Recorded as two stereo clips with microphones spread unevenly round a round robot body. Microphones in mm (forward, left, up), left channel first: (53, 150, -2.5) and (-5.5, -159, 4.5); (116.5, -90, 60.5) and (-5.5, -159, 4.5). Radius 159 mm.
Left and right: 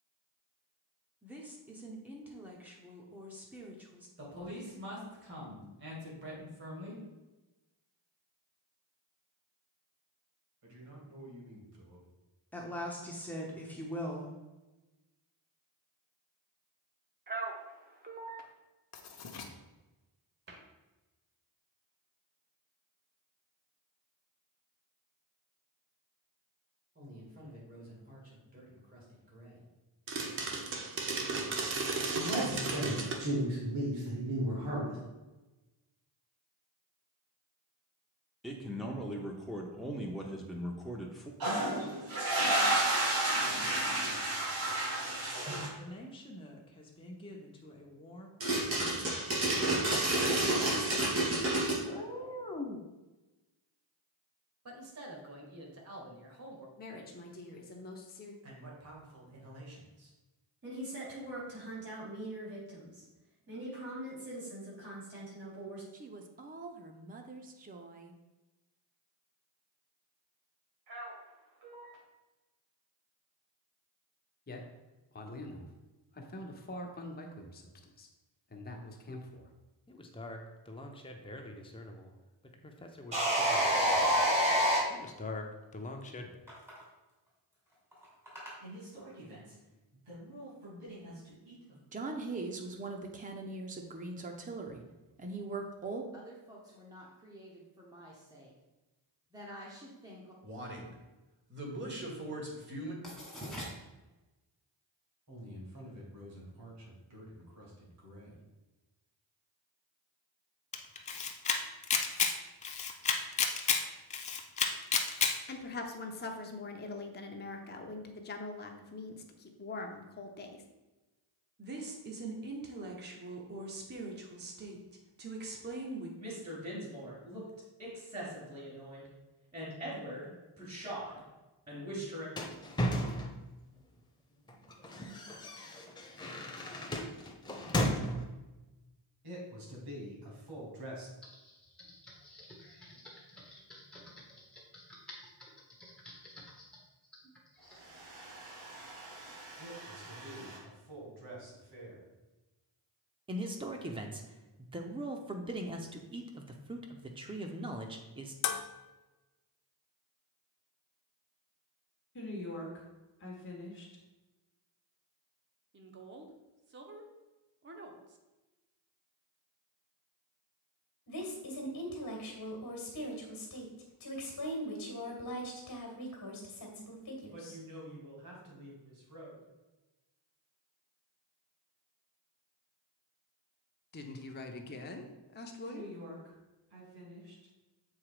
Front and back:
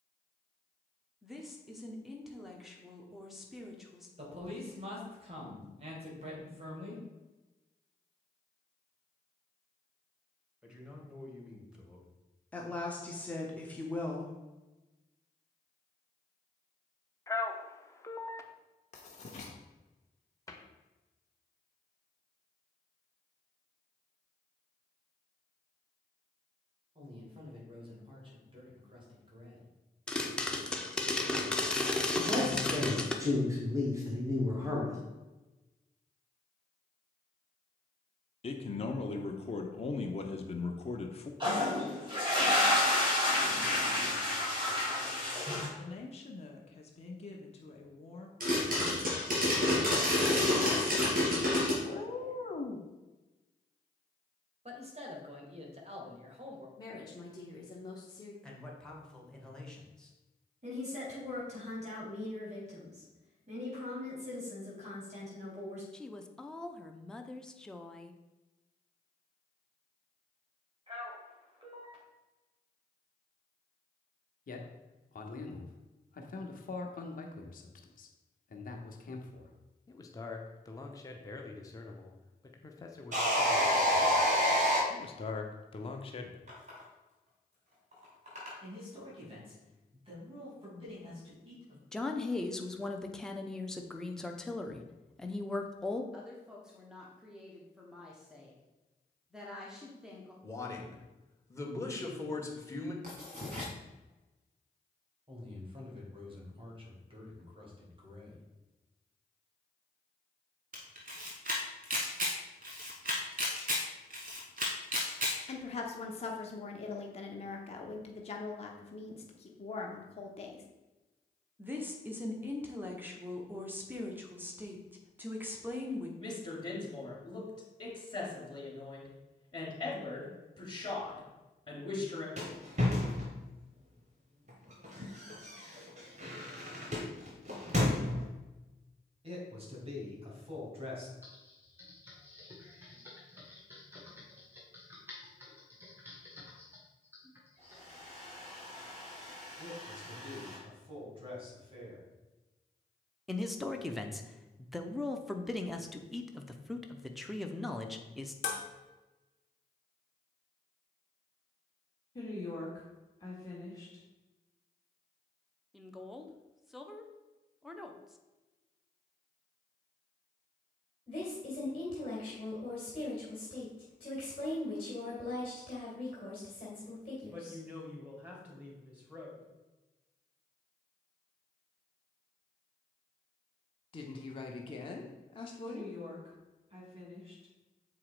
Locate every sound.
1.2 s a woman speaking: straight behind, 1.0 m
4.2 s a man speaking: 150° right, 2.5 m
10.6 s a man speaking: 75° right, 2.5 m
12.5 s a woman speaking: 155° left, 0.9 m
17.3 s a man speaking: 60° right, 1.1 m
18.9 s writing: 80° left, 0.9 m
20.5 s a cupboard door: 45° right, 1.4 m
26.9 s a man speaking: 160° right, 2.5 m
30.1 s a pop: 80° right, 1.1 m
32.1 s a man speaking: 110° right, 1.8 m
38.4 s a man speaking: 10° right, 0.8 m
41.4 s a toilet flushing: 110° right, 3 m
45.8 s a woman speaking: 40° left, 0.9 m
48.4 s a pop: 150° right, 3 m
51.8 s a cat meowing: 5° left, 1.0 m
54.6 s a man speaking: 140° right, 1.6 m
56.8 s a woman speaking: 110° left, 0.9 m
58.4 s a man speaking: 65° right, 2 m
60.6 s a woman speaking: 155° right, 3.5 m
65.9 s a woman speaking: 105° right, 0.7 m
70.9 s a man speaking: 120° right, 2.5 m
74.5 s a man speaking: 35° left, 1.0 m
79.9 s a man speaking: 115° left, 0.7 m
83.1 s sawing: 170° right, 1.6 m
84.9 s a man speaking: 80° left, 0.7 m
86.5 s a running tap: 175° left, 2.5 m
88.6 s a man speaking: 115° right, 4 m
91.9 s a woman speaking: 115° right, 0.7 m
96.1 s a woman speaking: 170° right, 1.1 m
100.4 s a man speaking: 50° right, 2.0 m
103.0 s writing: 170° left, 1.7 m
105.3 s a man speaking: 130° right, 2.5 m
110.7 s a camera shutter: 145° left, 0.5 m
115.5 s a woman speaking: 75° left, 0.8 m
121.6 s a woman speaking: 135° right, 1.1 m
126.2 s a woman speaking: 25° right, 3 m
132.4 s a rattle: 155° left, 0.6 m
139.2 s a man speaking: 115° right, 3 m
141.2 s typing on a keyboard: 165° left, 1.4 m
147.6 s a hair dryer: 120° right, 3.5 m
149.6 s a man speaking: 110° right, 3 m
153.3 s a man speaking: 150° right, 0.7 m
158.4 s dishes clattering: 75° left, 0.6 m
162.2 s a woman speaking: 110° left, 1.6 m
165.7 s a woman speaking: 105° right, 0.9 m
171.1 s a woman speaking: 100° left, 2 m
177.3 s a woman speaking: 75° right, 3 m
183.9 s a woman speaking: 95° left, 0.7 m
185.7 s a woman speaking: 115° right, 4 m